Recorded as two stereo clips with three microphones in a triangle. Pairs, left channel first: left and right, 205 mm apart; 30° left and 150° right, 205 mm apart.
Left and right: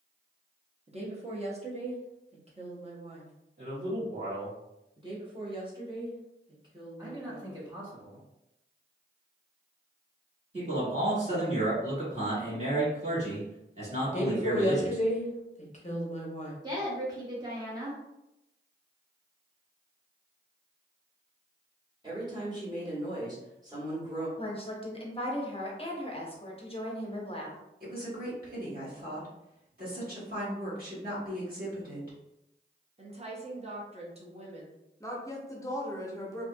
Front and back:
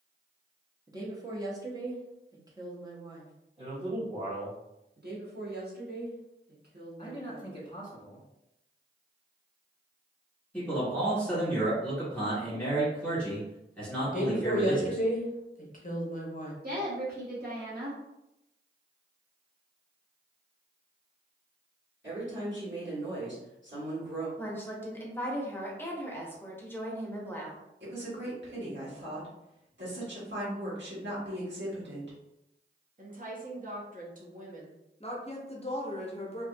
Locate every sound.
0.9 s a woman speaking: 95° right, 0.7 m
3.6 s a man speaking: 90° right, 1.3 m
5.0 s a woman speaking: 150° right, 1.0 m
7.0 s a man speaking: 30° right, 1.0 m
10.5 s a man speaking: 50° right, 1.6 m
14.1 s a woman speaking: 55° left, 0.7 m
16.6 s a woman speaking: 155° right, 0.8 m
22.0 s a woman speaking: 160° right, 1.4 m
24.4 s a woman speaking: 95° left, 0.6 m
27.8 s a woman speaking: 130° right, 1.3 m
33.0 s a woman speaking: 135° right, 0.6 m
35.0 s a woman speaking: 35° left, 0.6 m